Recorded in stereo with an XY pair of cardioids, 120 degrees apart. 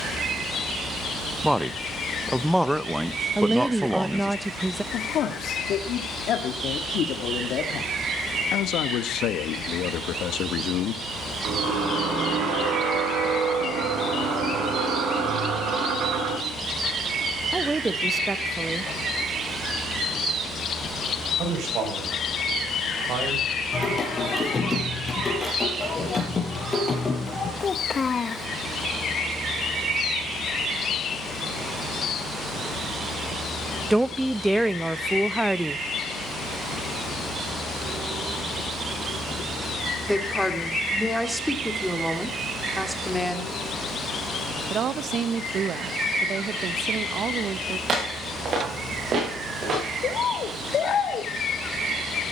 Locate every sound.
1.4 s a man speaking: 5° right, 0.7 m
3.4 s a woman speaking: 15° right, 0.6 m
4.9 s a man speaking: 60° left, 1.8 m
8.5 s a man speaking: 65° left, 1.1 m
11.4 s a squeak: 65° right, 9.5 m
17.5 s a woman speaking: 25° right, 1.0 m
21.4 s a man speaking: 65° right, 7 m
23.7 s singing: 20° left, 7.5 m
27.6 s a child speaking: 30° left, 0.9 m
33.9 s a woman speaking: 10° right, 0.5 m
40.1 s a woman speaking: straight ahead, 2.5 m
44.7 s a woman speaking: 55° right, 0.9 m
47.9 s footsteps: 45° right, 8 m
50.0 s a bird: 50° left, 2.5 m